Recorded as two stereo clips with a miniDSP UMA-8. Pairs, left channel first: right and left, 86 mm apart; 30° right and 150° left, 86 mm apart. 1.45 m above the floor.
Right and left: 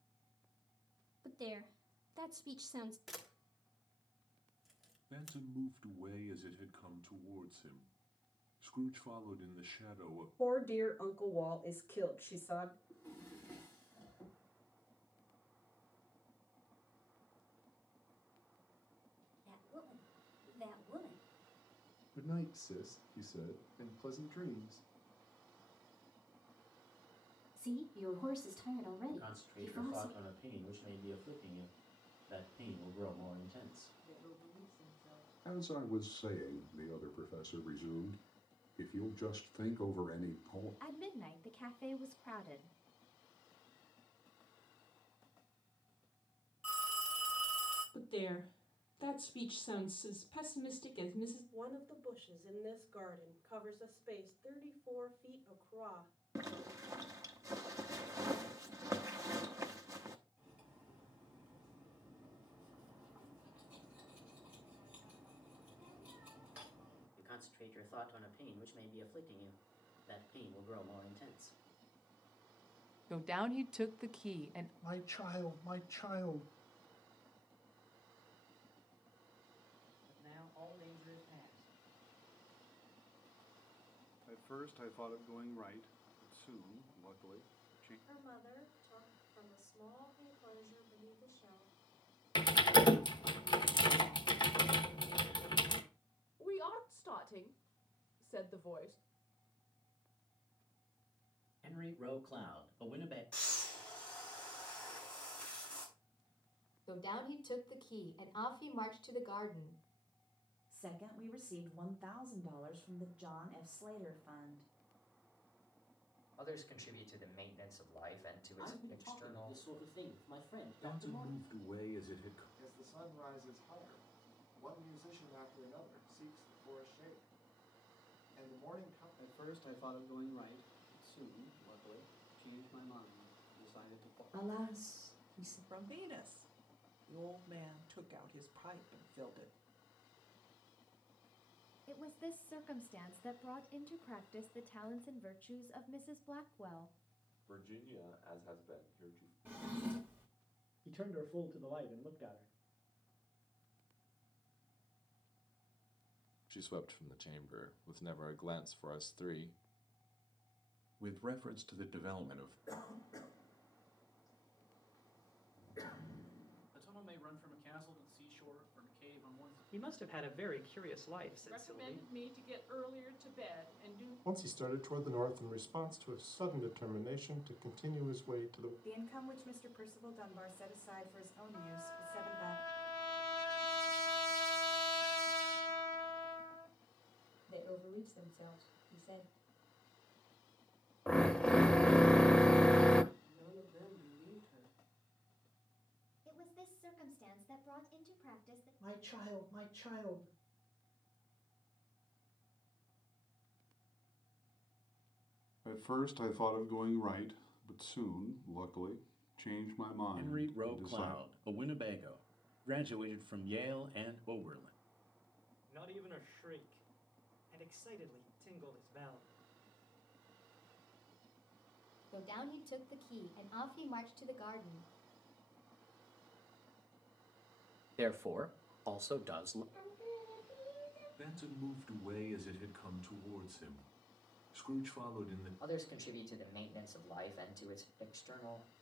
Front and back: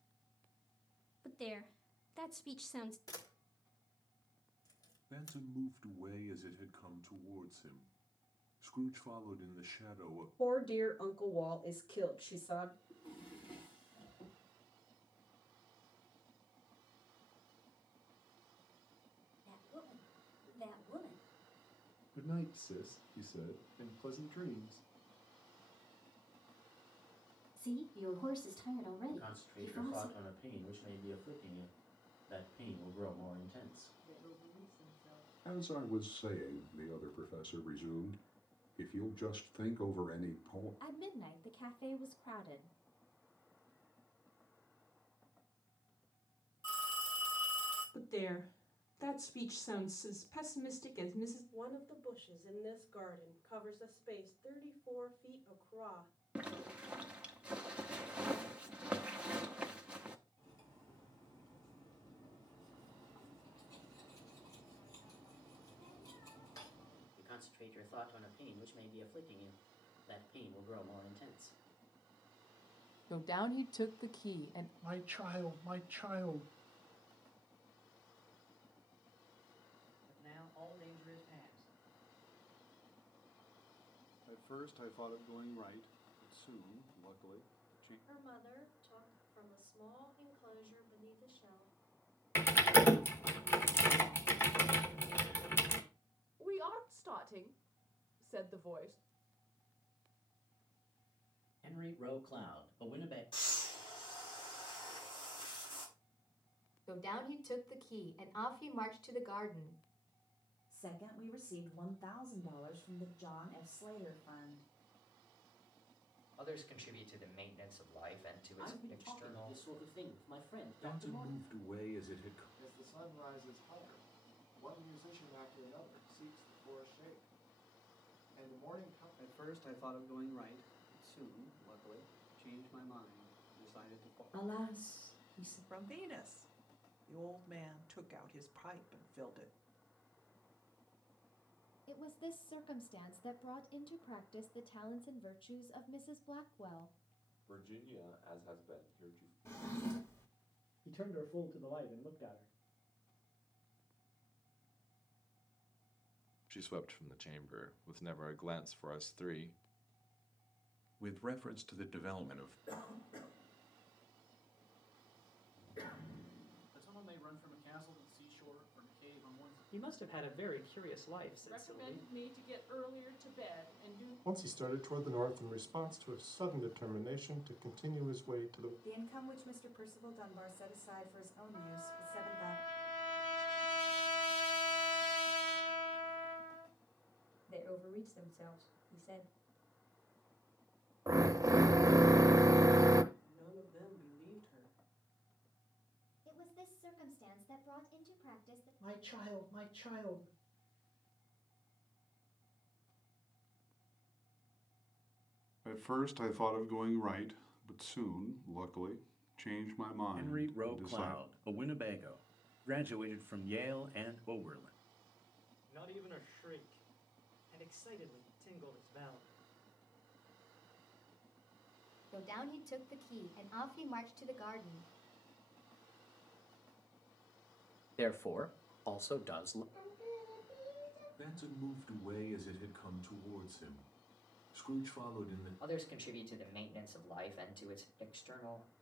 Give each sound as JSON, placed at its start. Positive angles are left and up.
{"t": 1.2, "sound": "a woman speaking", "azimuth_deg": 55, "distance_m": 0.6}
{"t": 3.1, "sound": "a camera shutter", "azimuth_deg": 5, "distance_m": 1.4}
{"t": 5.1, "sound": "a man speaking", "azimuth_deg": 100, "distance_m": 0.8}
{"t": 10.4, "sound": "a woman speaking", "azimuth_deg": -25, "distance_m": 2.0}
{"t": 12.9, "sound": "a drawer", "azimuth_deg": -20, "distance_m": 4.5}
{"t": 19.4, "sound": "a woman speaking", "azimuth_deg": 15, "distance_m": 4.5}
{"t": 22.1, "sound": "a man speaking", "azimuth_deg": -45, "distance_m": 1.6}
{"t": 27.6, "sound": "a woman speaking", "azimuth_deg": 10, "distance_m": 6.5}
{"t": 29.1, "sound": "a man speaking", "azimuth_deg": 35, "distance_m": 3.5}
{"t": 34.0, "sound": "a woman speaking", "azimuth_deg": -25, "distance_m": 5.0}
{"t": 35.5, "sound": "a man speaking", "azimuth_deg": -50, "distance_m": 1.9}
{"t": 40.8, "sound": "a woman speaking", "azimuth_deg": -10, "distance_m": 1.3}
{"t": 46.6, "sound": "a phone ringing", "azimuth_deg": 5, "distance_m": 7.0}
{"t": 47.9, "sound": "a woman speaking", "azimuth_deg": -80, "distance_m": 1.3}
{"t": 51.5, "sound": "a woman speaking", "azimuth_deg": 25, "distance_m": 4.0}
{"t": 56.4, "sound": "a zipper", "azimuth_deg": 85, "distance_m": 0.9}
{"t": 60.4, "sound": "cutlery clinking", "azimuth_deg": 20, "distance_m": 4.0}
{"t": 67.2, "sound": "a man speaking", "azimuth_deg": -20, "distance_m": 4.0}
{"t": 73.1, "sound": "a woman speaking", "azimuth_deg": 10, "distance_m": 0.5}
{"t": 74.8, "sound": "a man speaking", "azimuth_deg": -140, "distance_m": 0.7}
{"t": 80.1, "sound": "a man speaking", "azimuth_deg": 45, "distance_m": 3.0}
{"t": 84.3, "sound": "a man speaking", "azimuth_deg": -20, "distance_m": 1.0}
{"t": 88.1, "sound": "a woman speaking", "azimuth_deg": -30, "distance_m": 4.0}
{"t": 92.3, "sound": "typing on a keyboard", "azimuth_deg": -90, "distance_m": 1.1}
{"t": 96.4, "sound": "a woman speaking", "azimuth_deg": -135, "distance_m": 0.6}
{"t": 101.6, "sound": "a man speaking", "azimuth_deg": 0, "distance_m": 5.0}
{"t": 103.3, "sound": "breathing", "azimuth_deg": -15, "distance_m": 4.0}
{"t": 106.9, "sound": "a woman speaking", "azimuth_deg": -70, "distance_m": 3.0}
{"t": 110.7, "sound": "a woman speaking", "azimuth_deg": 15, "distance_m": 1.7}
{"t": 116.4, "sound": "a man speaking", "azimuth_deg": -35, "distance_m": 4.0}
{"t": 118.6, "sound": "a man speaking", "azimuth_deg": -50, "distance_m": 3.5}
{"t": 120.8, "sound": "a man speaking", "azimuth_deg": -45, "distance_m": 3.0}
{"t": 122.6, "sound": "a man speaking", "azimuth_deg": 5, "distance_m": 7.0}
{"t": 129.2, "sound": "a man speaking", "azimuth_deg": -80, "distance_m": 2.5}
{"t": 134.3, "sound": "a woman speaking", "azimuth_deg": 40, "distance_m": 3.5}
{"t": 135.7, "sound": "a woman speaking", "azimuth_deg": 70, "distance_m": 1.4}
{"t": 141.9, "sound": "a woman speaking", "azimuth_deg": -20, "distance_m": 0.8}
{"t": 147.5, "sound": "a man speaking", "azimuth_deg": -15, "distance_m": 4.5}
{"t": 149.4, "sound": "a drawer", "azimuth_deg": 25, "distance_m": 1.6}
{"t": 150.8, "sound": "a man speaking", "azimuth_deg": 10, "distance_m": 1.3}
{"t": 156.5, "sound": "a man speaking", "azimuth_deg": -105, "distance_m": 0.5}
{"t": 161.0, "sound": "a man speaking", "azimuth_deg": 55, "distance_m": 0.9}
{"t": 162.7, "sound": "a cough", "azimuth_deg": -45, "distance_m": 2.5}
{"t": 166.7, "sound": "a man speaking", "azimuth_deg": -10, "distance_m": 3.5}
{"t": 169.7, "sound": "a man speaking", "azimuth_deg": -10, "distance_m": 1.7}
{"t": 171.5, "sound": "a woman speaking", "azimuth_deg": 10, "distance_m": 3.0}
{"t": 174.2, "sound": "a man speaking", "azimuth_deg": 115, "distance_m": 1.7}
{"t": 178.8, "sound": "a woman speaking", "azimuth_deg": -15, "distance_m": 3.0}
{"t": 181.5, "sound": "a trumpet", "azimuth_deg": -5, "distance_m": 4.0}
{"t": 187.5, "sound": "a woman speaking", "azimuth_deg": -85, "distance_m": 2.5}
{"t": 191.1, "sound": "a drill", "azimuth_deg": -165, "distance_m": 0.6}
{"t": 193.1, "sound": "a woman speaking", "azimuth_deg": 25, "distance_m": 3.0}
{"t": 196.2, "sound": "a woman speaking", "azimuth_deg": -10, "distance_m": 2.5}
{"t": 198.8, "sound": "a man speaking", "azimuth_deg": -10, "distance_m": 5.5}
{"t": 205.7, "sound": "a man speaking", "azimuth_deg": -115, "distance_m": 1.0}
{"t": 210.2, "sound": "a man speaking", "azimuth_deg": 85, "distance_m": 0.9}
{"t": 215.7, "sound": "a man speaking", "azimuth_deg": 25, "distance_m": 4.0}
{"t": 222.1, "sound": "a woman speaking", "azimuth_deg": -75, "distance_m": 1.7}
{"t": 228.0, "sound": "a man speaking", "azimuth_deg": 30, "distance_m": 0.8}
{"t": 229.7, "sound": "singing", "azimuth_deg": -15, "distance_m": 3.0}
{"t": 231.2, "sound": "a man speaking", "azimuth_deg": 5, "distance_m": 2.5}
{"t": 235.6, "sound": "a man speaking", "azimuth_deg": -45, "distance_m": 2.5}